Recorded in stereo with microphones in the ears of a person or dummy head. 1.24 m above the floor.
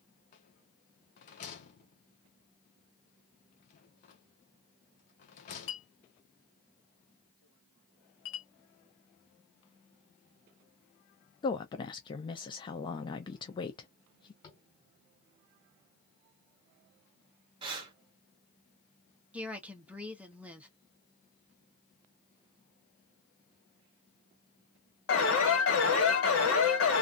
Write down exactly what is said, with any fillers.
Go up and ask your missus how long I be to wait. Here I can breathe and live.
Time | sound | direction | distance
0.3 | a rattle | 35° left (ahead or behind) | 0.8 m
5.7 | a clink | 65° left (ahead or behind) | 0.7 m
11.4 | a woman speaking | 20° left (ahead or behind) | 0.5 m
14.4 | tapping | 30° left (ahead or behind) | 2 m
17.6 | breathing | 25° right (ahead or behind) | 1.3 m
19.3 | a woman speaking | 10° right (ahead or behind) | 1.1 m
25.1 | an alarm | 65° left (ahead or behind) | 1.5 m